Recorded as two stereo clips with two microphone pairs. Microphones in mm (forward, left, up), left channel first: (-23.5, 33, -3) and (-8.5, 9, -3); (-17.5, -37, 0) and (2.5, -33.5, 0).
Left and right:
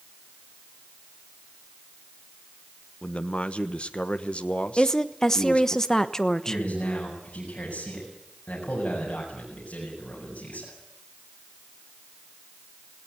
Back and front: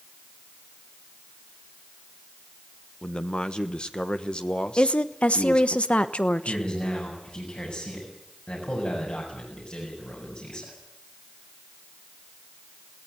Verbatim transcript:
When the Mazu discovered his loss... Is it as serious as that, George? Here it is now, if you care to see it. And I pulled it out of the document to be exhibited to Roman Caesar.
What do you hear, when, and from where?
3.0 s a man speaking: 165° left, 1.2 m
4.8 s a woman speaking: 165° right, 1.1 m
6.5 s a man speaking: 170° left, 7 m